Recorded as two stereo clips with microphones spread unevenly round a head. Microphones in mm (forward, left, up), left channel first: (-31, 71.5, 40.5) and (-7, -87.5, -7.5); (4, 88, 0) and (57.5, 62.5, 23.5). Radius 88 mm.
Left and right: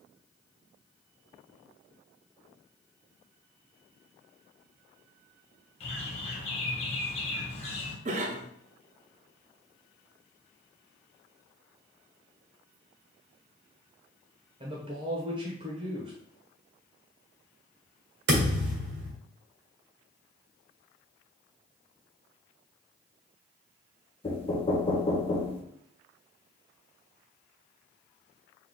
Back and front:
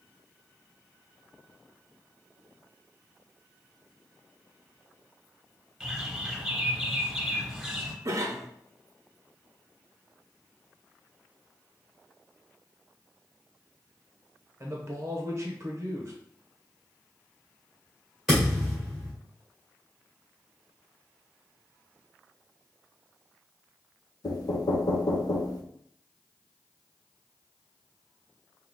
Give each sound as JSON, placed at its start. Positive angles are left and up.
{"t": 5.8, "sound": "a bird", "azimuth_deg": 50, "distance_m": 1.2}
{"t": 8.1, "sound": "a cough", "azimuth_deg": -25, "distance_m": 0.5}
{"t": 14.6, "sound": "a man speaking", "azimuth_deg": -15, "distance_m": 0.7}
{"t": 18.3, "sound": "a thud", "azimuth_deg": -90, "distance_m": 1.7}
{"t": 24.2, "sound": "knocking", "azimuth_deg": 135, "distance_m": 0.8}